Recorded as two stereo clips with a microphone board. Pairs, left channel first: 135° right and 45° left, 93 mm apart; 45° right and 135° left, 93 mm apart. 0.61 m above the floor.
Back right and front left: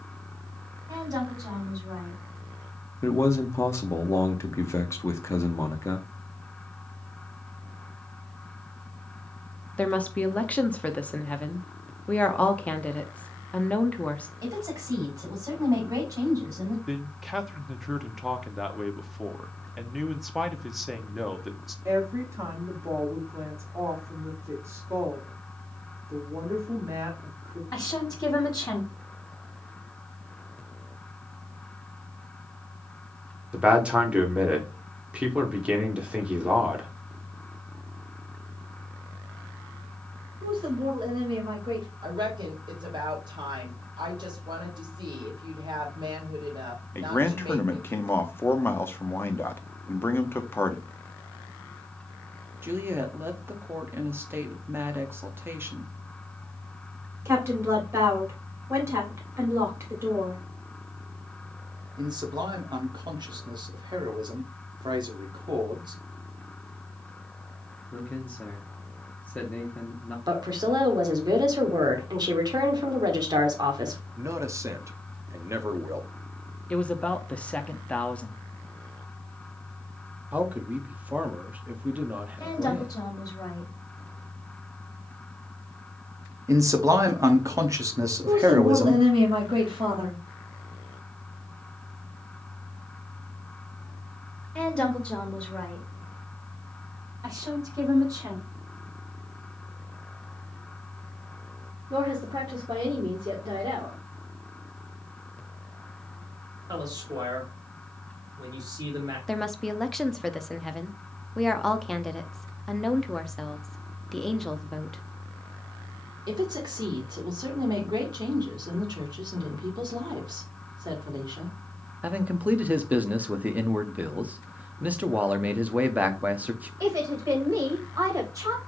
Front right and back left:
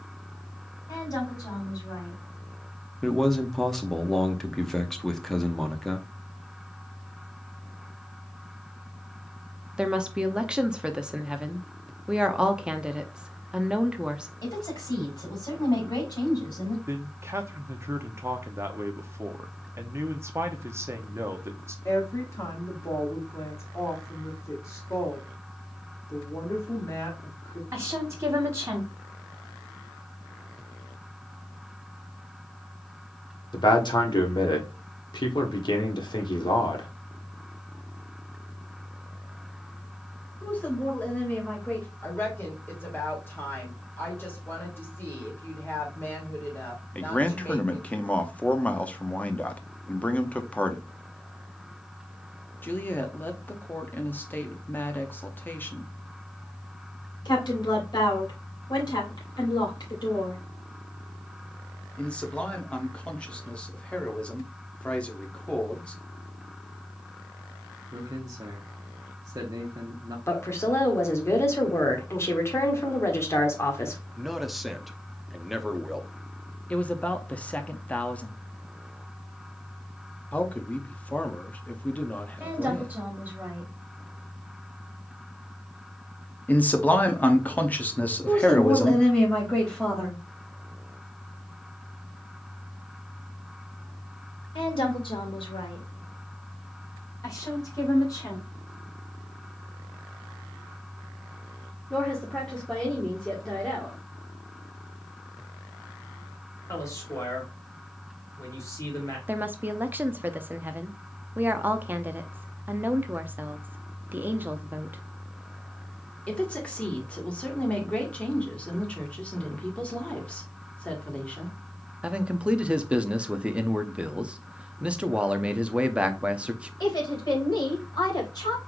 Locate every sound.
0.9 s a woman speaking: straight ahead, 3.5 m
3.0 s a man speaking: 130° right, 0.7 m
9.8 s a woman speaking: 170° right, 0.6 m
14.4 s a woman speaking: 5° right, 3.5 m
16.9 s a man speaking: 130° left, 0.8 m
21.9 s a woman speaking: straight ahead, 1.4 m
27.7 s a woman speaking: 175° right, 1.5 m
33.5 s a man speaking: 30° right, 1.2 m
40.4 s a woman speaking: 25° left, 2.5 m
42.0 s a woman speaking: 20° left, 2.5 m
47.0 s a man speaking: 105° right, 0.7 m
52.6 s a woman speaking: 5° left, 0.7 m
57.2 s a woman speaking: 15° right, 2.5 m
62.0 s a man speaking: 30° left, 1.0 m
67.9 s a man speaking: 155° left, 0.9 m
70.3 s a woman speaking: 10° left, 1.3 m
74.2 s a man speaking: 50° left, 0.6 m
76.7 s a man speaking: 90° right, 0.6 m
80.3 s a man speaking: 5° left, 0.6 m
82.4 s a woman speaking: 165° right, 1.5 m
86.5 s a man speaking: 20° left, 0.8 m
88.3 s a woman speaking: 35° left, 2.5 m
94.5 s a woman speaking: 55° right, 1.7 m
97.2 s a woman speaking: straight ahead, 2.5 m
101.9 s a woman speaking: 35° left, 1.5 m
106.7 s a man speaking: 5° left, 3 m
109.3 s a woman speaking: 145° left, 0.6 m
116.3 s a woman speaking: 30° left, 1.6 m
122.0 s a man speaking: 85° left, 0.5 m
126.8 s a woman speaking: 5° right, 2 m